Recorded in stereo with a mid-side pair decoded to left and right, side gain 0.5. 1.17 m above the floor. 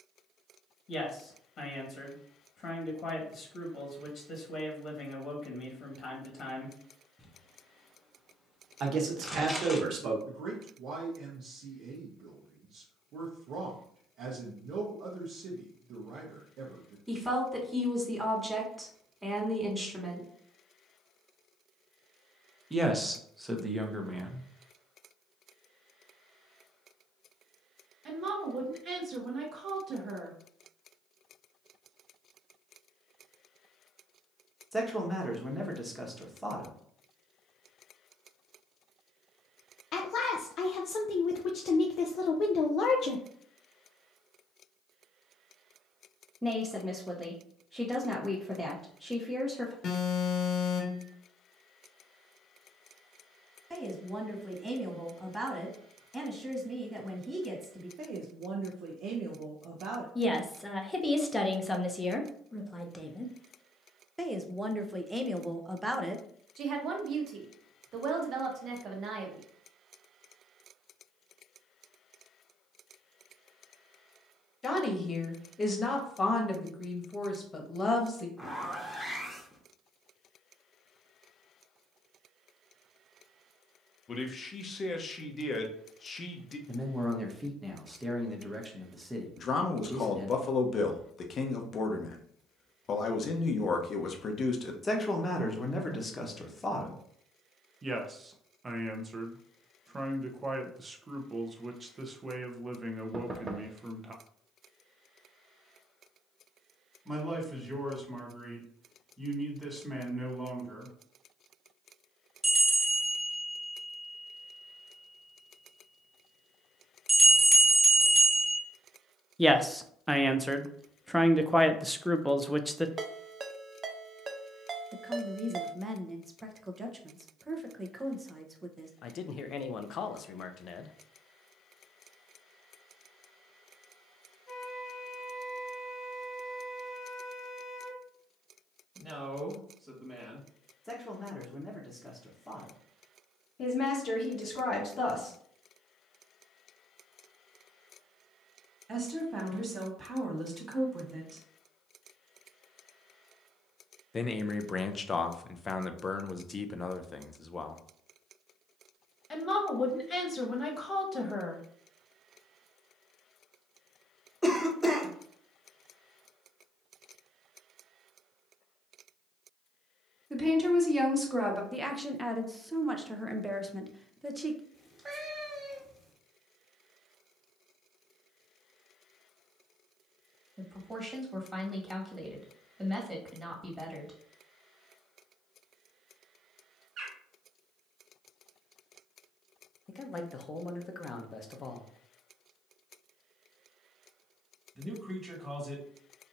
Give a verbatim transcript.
Yes, I answered, trying to quiet the scruples which this way of living awoke in me from time to time. I guess it's passed over, spoke. The great Y M C A buildings were thronged, as in no other city the writer ever did. He felt that he was the object and the instrument. Yes, said the younger man. And Mama wouldn't answer when I called to her. Sexual matters were never discussed or thought of. At last, I have something with which to make this little window larger. Nay, said Miss Woodley. She does not weep for that. She fears her... Faye is wonderfully amiable about it, and assures me that when he gets to be... Faye is wonderfully amiable about it. Yes, uh, Hippie is studying some this year, replied David. Faye is wonderfully amiable about it. She had one beauty, the well-developed neck of a Niobe. Johnny here is not fond of the Green Forest, but loves the... But if she says she did, she did... The men were on their feet now, staring in the direction of the city. Drama was called Buffalo Bill, the King of Bordermen. While I was in New York, it was produced at... Sexual matters were never discussed or thought of. Yes, I answered, trying to quiet the scruples which this way of living awoke in me from time. My life is yours, Marguerite. You need this man no longer. Yes, I answered, trying to quiet the scruples which the... The common reason of men in its practical judgments perfectly coincides with this. I didn't hear anyone call us, remarked Ned. No, said the man. Sexual matters were never discussed or thought of. His master he describes thus. Esther found herself powerless to cope with it. Then Amory branched off and found that Byrne was deep in other things as well. And Mama wouldn't answer when I called to her. The painter was a young scrub. The action added so much to her embarrassment that she... The proportions were finely calculated. The method could not be bettered. I think I like the hole under the ground best of all. The new creature calls it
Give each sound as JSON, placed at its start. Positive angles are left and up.
{"t": 0.9, "sound": "a man speaking", "azimuth_deg": 55, "distance_m": 1.4}
{"t": 7.2, "sound": "crumpling", "azimuth_deg": 10, "distance_m": 0.9}
{"t": 8.8, "sound": "a man speaking", "azimuth_deg": -60, "distance_m": 1.2}
{"t": 10.3, "sound": "a man speaking", "azimuth_deg": -65, "distance_m": 1.0}
{"t": 17.1, "sound": "a woman speaking", "azimuth_deg": -10, "distance_m": 1.8}
{"t": 22.7, "sound": "a man speaking", "azimuth_deg": -10, "distance_m": 0.9}
{"t": 28.1, "sound": "a woman speaking", "azimuth_deg": -50, "distance_m": 1.0}
{"t": 34.7, "sound": "a man speaking", "azimuth_deg": -5, "distance_m": 1.3}
{"t": 39.9, "sound": "a man speaking", "azimuth_deg": 60, "distance_m": 0.5}
{"t": 46.4, "sound": "a woman speaking", "azimuth_deg": -5, "distance_m": 0.9}
{"t": 49.8, "sound": "an alarm", "azimuth_deg": 60, "distance_m": 1.3}
{"t": 53.7, "sound": "a woman speaking", "azimuth_deg": -15, "distance_m": 2.0}
{"t": 58.0, "sound": "a woman speaking", "azimuth_deg": -65, "distance_m": 0.7}
{"t": 60.1, "sound": "a woman speaking", "azimuth_deg": 10, "distance_m": 0.9}
{"t": 64.2, "sound": "a woman speaking", "azimuth_deg": -10, "distance_m": 0.7}
{"t": 66.6, "sound": "a woman speaking", "azimuth_deg": -55, "distance_m": 1.1}
{"t": 74.6, "sound": "a woman speaking", "azimuth_deg": 30, "distance_m": 1.3}
{"t": 78.4, "sound": "a zipper", "azimuth_deg": 0, "distance_m": 1.2}
{"t": 84.1, "sound": "a man speaking", "azimuth_deg": 40, "distance_m": 0.8}
{"t": 86.7, "sound": "a man speaking", "azimuth_deg": -10, "distance_m": 1.1}
{"t": 89.4, "sound": "a man speaking", "azimuth_deg": 50, "distance_m": 0.8}
{"t": 94.8, "sound": "a man speaking", "azimuth_deg": 25, "distance_m": 1.1}
{"t": 97.8, "sound": "a man speaking", "azimuth_deg": -30, "distance_m": 0.8}
{"t": 103.1, "sound": "knocking", "azimuth_deg": -30, "distance_m": 0.6}
{"t": 107.0, "sound": "a man speaking", "azimuth_deg": -10, "distance_m": 1.9}
{"t": 112.4, "sound": "a bell", "azimuth_deg": -10, "distance_m": 1.6}
{"t": 119.4, "sound": "a man speaking", "azimuth_deg": 0, "distance_m": 0.5}
{"t": 123.0, "sound": "a ringtone", "azimuth_deg": -40, "distance_m": 0.6}
{"t": 124.9, "sound": "a woman speaking", "azimuth_deg": -20, "distance_m": 0.8}
{"t": 129.0, "sound": "a man speaking", "azimuth_deg": 60, "distance_m": 0.5}
{"t": 134.5, "sound": "a flute", "azimuth_deg": 30, "distance_m": 1.0}
{"t": 138.9, "sound": "a man speaking", "azimuth_deg": -5, "distance_m": 1.5}
{"t": 140.8, "sound": "a man speaking", "azimuth_deg": 10, "distance_m": 1.1}
{"t": 143.6, "sound": "a woman speaking", "azimuth_deg": 60, "distance_m": 1.2}
{"t": 148.9, "sound": "a woman speaking", "azimuth_deg": -35, "distance_m": 1.6}
{"t": 154.1, "sound": "a man speaking", "azimuth_deg": 35, "distance_m": 0.5}
{"t": 159.3, "sound": "a woman speaking", "azimuth_deg": 35, "distance_m": 1.3}
{"t": 164.4, "sound": "a cough", "azimuth_deg": 0, "distance_m": 1.2}
{"t": 170.3, "sound": "a woman speaking", "azimuth_deg": -10, "distance_m": 1.4}
{"t": 171.7, "sound": "a woman speaking", "azimuth_deg": -10, "distance_m": 0.7}
{"t": 174.7, "sound": "a cat meowing", "azimuth_deg": -25, "distance_m": 1.7}
{"t": 180.6, "sound": "a woman speaking", "azimuth_deg": -15, "distance_m": 1.8}
{"t": 187.0, "sound": "a bird", "azimuth_deg": -60, "distance_m": 1.0}
{"t": 189.9, "sound": "a man speaking", "azimuth_deg": 40, "distance_m": 0.8}
{"t": 194.8, "sound": "a man speaking", "azimuth_deg": -15, "distance_m": 1.9}